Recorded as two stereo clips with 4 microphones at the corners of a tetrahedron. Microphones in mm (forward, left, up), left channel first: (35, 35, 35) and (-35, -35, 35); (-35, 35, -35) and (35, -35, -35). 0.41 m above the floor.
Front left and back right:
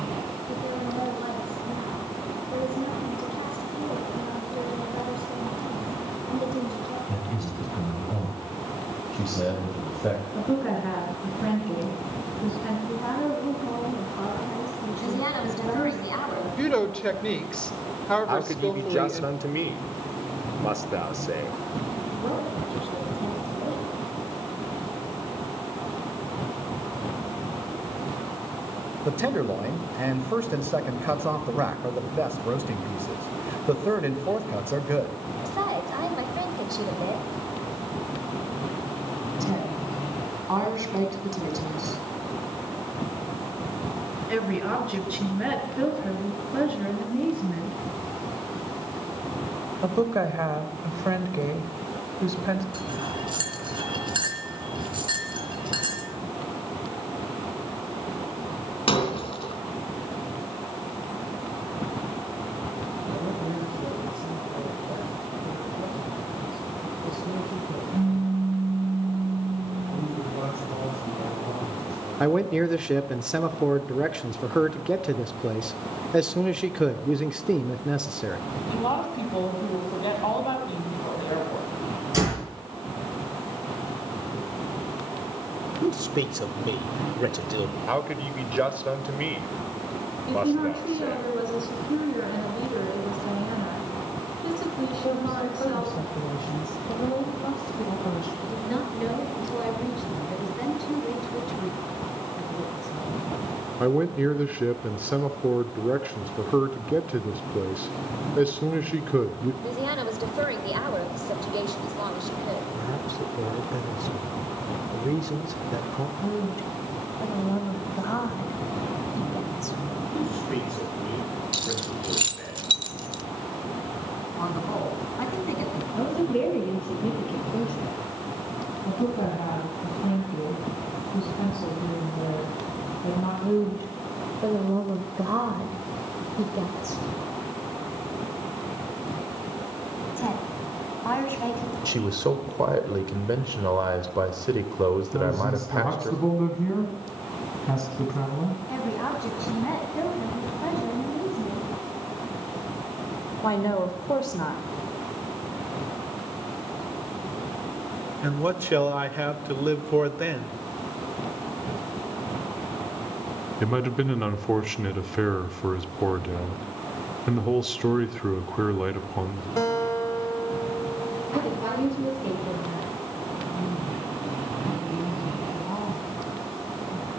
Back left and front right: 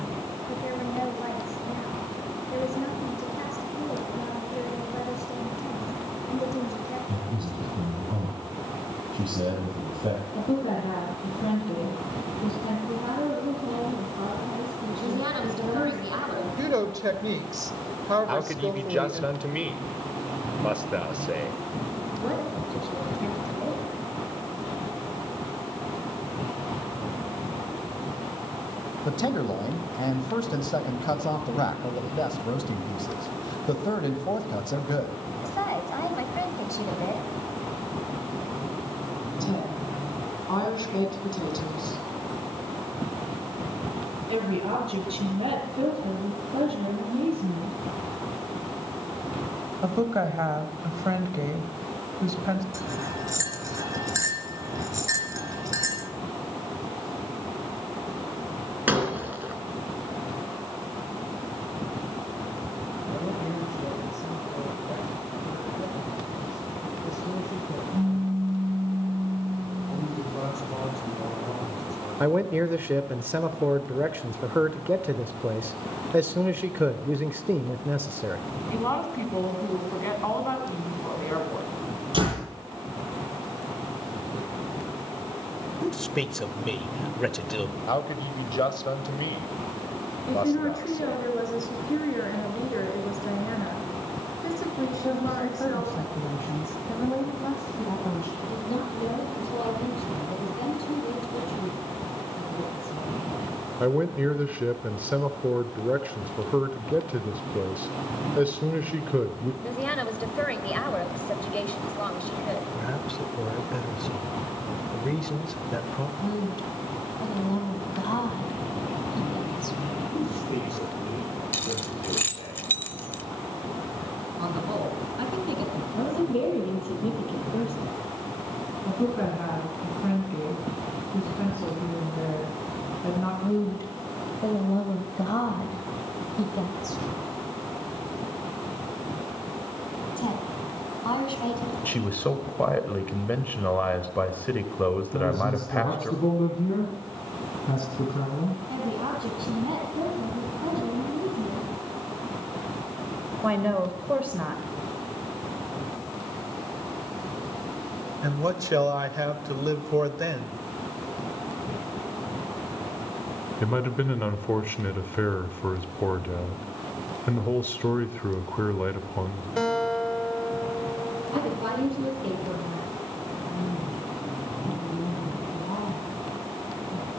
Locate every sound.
0.5 s a woman speaking: 165° right, 6 m
7.1 s a man speaking: 35° right, 2.5 m
10.3 s a woman speaking: 125° left, 5.5 m
12.9 s a woman speaking: 25° right, 4 m
15.0 s a woman speaking: 5° right, 4 m
16.6 s a woman speaking: 30° right, 1.5 m
18.3 s a man speaking: 110° right, 1.0 m
22.1 s a woman speaking: 130° right, 5.5 m
29.1 s a man speaking: 165° left, 1.5 m
35.4 s a woman speaking: 175° right, 2.5 m
39.4 s a woman speaking: 175° left, 4 m
44.3 s a woman speaking: 60° right, 7 m
49.8 s a woman speaking: 90° right, 1.9 m
52.7 s cutlery clinking: 100° right, 3.5 m
58.9 s breaking glass: 25° left, 3 m
63.1 s a man speaking: 165° right, 6 m
67.9 s a pop: 85° right, 2.5 m
69.9 s a man speaking: 135° right, 8.5 m
72.2 s a man speaking: 65° right, 0.8 m
78.7 s a woman speaking: 75° left, 4 m
82.1 s a door slam: 80° right, 7.5 m
85.8 s a man speaking: 145° right, 1.1 m
87.9 s a man speaking: 155° left, 1.3 m
90.3 s a woman speaking: 175° right, 5 m
95.0 s a woman speaking: 75° left, 2 m
98.4 s a woman speaking: 135° left, 7 m
103.8 s a man speaking: 85° right, 0.9 m
109.6 s a woman speaking: 155° right, 1.8 m
112.7 s a man speaking: 145° right, 1.3 m
116.2 s a woman speaking: 100° left, 2.0 m
120.1 s a man speaking: 125° left, 7.5 m
121.5 s keys jangling: 160° right, 0.8 m
124.4 s a man speaking: 15° right, 3 m
126.0 s a woman speaking: 125° left, 9.5 m
128.8 s a woman speaking: 65° left, 4 m
133.4 s a woman speaking: 175° left, 1.9 m
140.2 s a woman speaking: 110° left, 3.5 m
141.8 s a man speaking: 160° right, 1.4 m
145.1 s a woman speaking: 130° left, 3 m
148.7 s a woman speaking: 25° right, 3.5 m
153.4 s a woman speaking: 20° left, 1.4 m
158.2 s a man speaking: 75° right, 1.2 m
163.6 s a man speaking: 145° left, 1.0 m
169.6 s a guitar: 60° left, 1.0 m
171.3 s a woman speaking: 75° right, 10 m
173.5 s a woman speaking: 110° left, 2.5 m